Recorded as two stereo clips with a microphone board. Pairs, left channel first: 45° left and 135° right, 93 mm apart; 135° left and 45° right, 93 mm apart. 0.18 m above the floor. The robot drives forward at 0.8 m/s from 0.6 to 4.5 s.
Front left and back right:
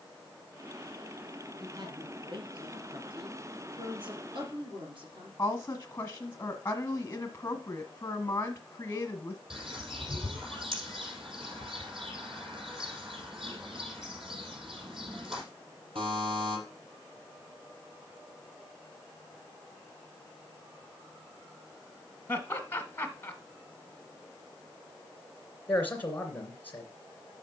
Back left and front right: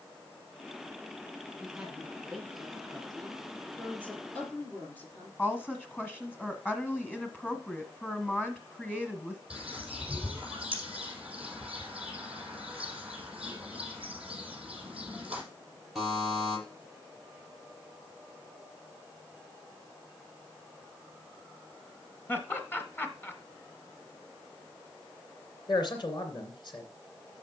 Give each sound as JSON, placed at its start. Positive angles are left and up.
{"t": 1.6, "sound": "a woman speaking", "azimuth_deg": -115, "distance_m": 2.0}
{"t": 5.4, "sound": "a woman speaking", "azimuth_deg": 80, "distance_m": 1.4}
{"t": 9.5, "sound": "a bird", "azimuth_deg": -125, "distance_m": 5.0}
{"t": 15.9, "sound": "a buzzer", "azimuth_deg": -135, "distance_m": 6.0}
{"t": 22.3, "sound": "laughter", "azimuth_deg": 90, "distance_m": 1.2}
{"t": 25.7, "sound": "a man speaking", "azimuth_deg": 115, "distance_m": 2.5}